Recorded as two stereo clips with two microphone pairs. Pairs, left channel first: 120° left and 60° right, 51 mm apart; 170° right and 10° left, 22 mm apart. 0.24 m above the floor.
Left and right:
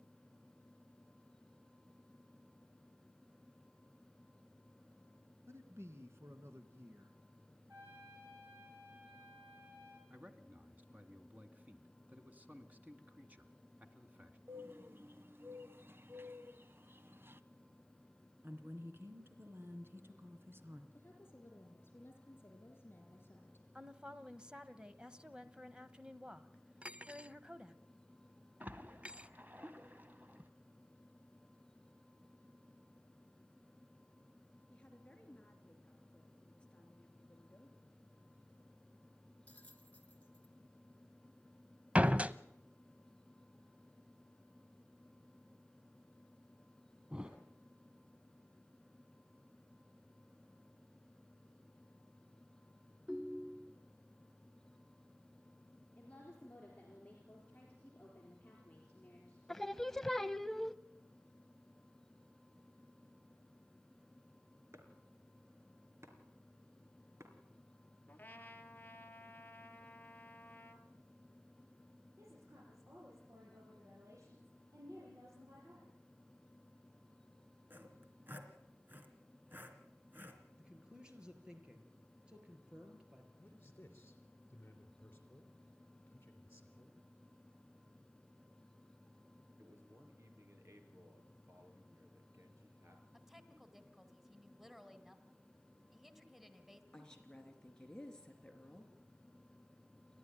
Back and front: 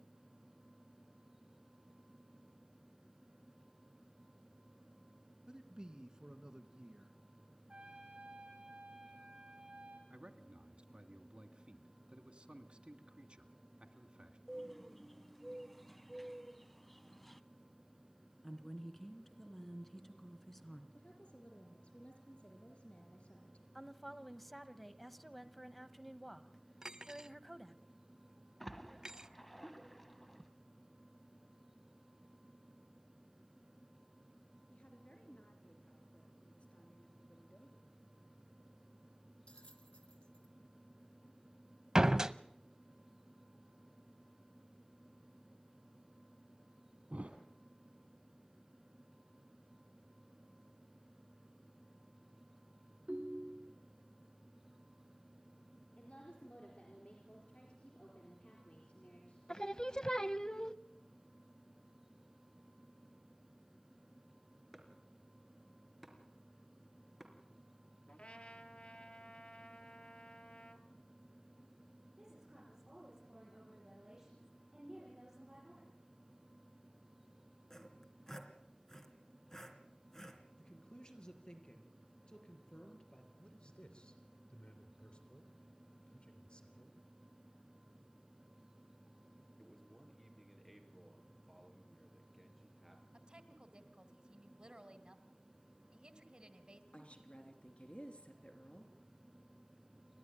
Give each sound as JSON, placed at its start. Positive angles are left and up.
{"t": 5.5, "sound": "a man speaking", "azimuth_deg": -45, "distance_m": 2.0}
{"t": 7.7, "sound": "a trumpet", "azimuth_deg": -20, "distance_m": 6.0}
{"t": 10.1, "sound": "a man speaking", "azimuth_deg": -10, "distance_m": 1.8}
{"t": 14.5, "sound": "a bird", "azimuth_deg": -95, "distance_m": 0.7}
{"t": 18.4, "sound": "a woman speaking", "azimuth_deg": -95, "distance_m": 3.0}
{"t": 20.9, "sound": "a woman speaking", "azimuth_deg": 165, "distance_m": 6.0}
{"t": 23.8, "sound": "a woman speaking", "azimuth_deg": -100, "distance_m": 1.1}
{"t": 26.8, "sound": "cutlery clinking", "azimuth_deg": -30, "distance_m": 0.6}
{"t": 28.6, "sound": "a splash", "azimuth_deg": -95, "distance_m": 1.4}
{"t": 34.7, "sound": "a woman speaking", "azimuth_deg": -170, "distance_m": 3.0}
{"t": 39.5, "sound": "a bell", "azimuth_deg": 180, "distance_m": 2.0}
{"t": 42.0, "sound": "a door slam", "azimuth_deg": -30, "distance_m": 0.7}
{"t": 47.1, "sound": "a thud", "azimuth_deg": 5, "distance_m": 3.0}
{"t": 53.1, "sound": "a ringtone", "azimuth_deg": 5, "distance_m": 1.5}
{"t": 56.0, "sound": "a woman speaking", "azimuth_deg": -175, "distance_m": 4.0}
{"t": 59.5, "sound": "singing", "azimuth_deg": -160, "distance_m": 0.6}
{"t": 64.7, "sound": "chopping", "azimuth_deg": -85, "distance_m": 3.5}
{"t": 68.1, "sound": "a trumpet", "azimuth_deg": 175, "distance_m": 2.0}
{"t": 72.2, "sound": "a woman speaking", "azimuth_deg": -55, "distance_m": 6.5}
{"t": 77.7, "sound": "sawing", "azimuth_deg": -110, "distance_m": 3.0}
{"t": 80.6, "sound": "a man speaking", "azimuth_deg": -135, "distance_m": 5.0}
{"t": 83.4, "sound": "a man speaking", "azimuth_deg": 175, "distance_m": 3.5}
{"t": 89.6, "sound": "a man speaking", "azimuth_deg": -95, "distance_m": 4.0}
{"t": 93.1, "sound": "a woman speaking", "azimuth_deg": 20, "distance_m": 2.0}
{"t": 96.9, "sound": "a woman speaking", "azimuth_deg": -165, "distance_m": 3.0}